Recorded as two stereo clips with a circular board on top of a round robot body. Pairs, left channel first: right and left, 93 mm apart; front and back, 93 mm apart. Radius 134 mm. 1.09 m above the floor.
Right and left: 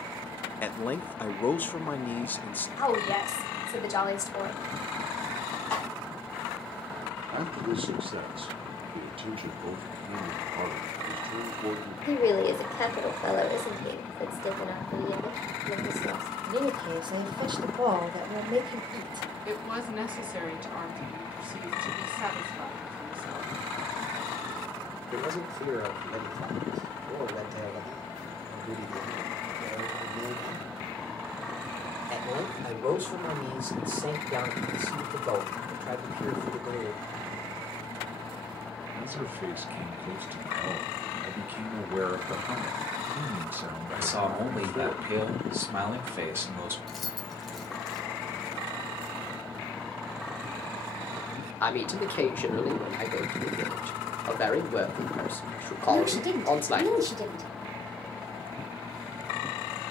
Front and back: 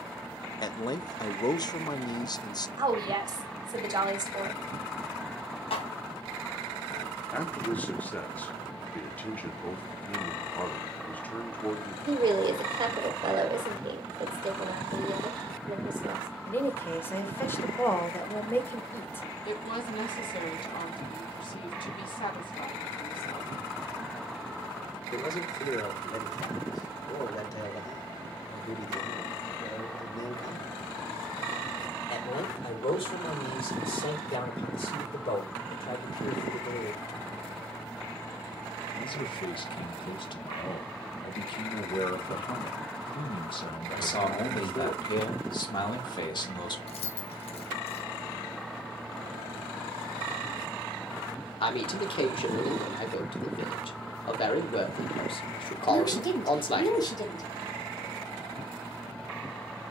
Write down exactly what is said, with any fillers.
At length, I rose from my knees and said, "Oh, yes," said the jolliest boy. After this success, the attention both of me and Harlan returned toward me. He really is a capital fellow, isn't he? Said Stiffen after the other. In any case, I have fetched the ball that will make him eat. It was necessary to argue, proceeded to be satisfied with himself. It wasn't fear of many factors, or that I had or duty to him, or of mankind. At length, I rose from my knees and sank down to the seat of the boat and tried to peer through the glade. As her face came close to my own, I became aware of the humming, humming sound. I saw only that pale, smiling face and those. I meet him occasionally when I go to the village. A very worthy person. She calls no, she didn't. On no, she didn't.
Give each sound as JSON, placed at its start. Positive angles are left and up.
{"t": 0.6, "sound": "a man speaking", "azimuth_deg": -25, "distance_m": 0.5}
{"t": 2.8, "sound": "a woman speaking", "azimuth_deg": -140, "distance_m": 1.7}
{"t": 5.7, "sound": "dishes clattering", "azimuth_deg": -10, "distance_m": 2.0}
{"t": 7.3, "sound": "a man speaking", "azimuth_deg": 75, "distance_m": 1.0}
{"t": 12.1, "sound": "a woman speaking", "azimuth_deg": -150, "distance_m": 1.6}
{"t": 16.5, "sound": "a woman speaking", "azimuth_deg": 65, "distance_m": 1.3}
{"t": 19.4, "sound": "a woman speaking", "azimuth_deg": 15, "distance_m": 1.8}
{"t": 25.1, "sound": "a man speaking", "azimuth_deg": 40, "distance_m": 1.7}
{"t": 32.1, "sound": "a man speaking", "azimuth_deg": 15, "distance_m": 4.0}
{"t": 39.0, "sound": "a man speaking", "azimuth_deg": 20, "distance_m": 0.9}
{"t": 43.9, "sound": "a man speaking", "azimuth_deg": 30, "distance_m": 1.9}
{"t": 46.9, "sound": "keys jangling", "azimuth_deg": 0, "distance_m": 0.6}
{"t": 51.6, "sound": "a man speaking", "azimuth_deg": -20, "distance_m": 1.0}
{"t": 55.9, "sound": "a woman speaking", "azimuth_deg": 35, "distance_m": 2.5}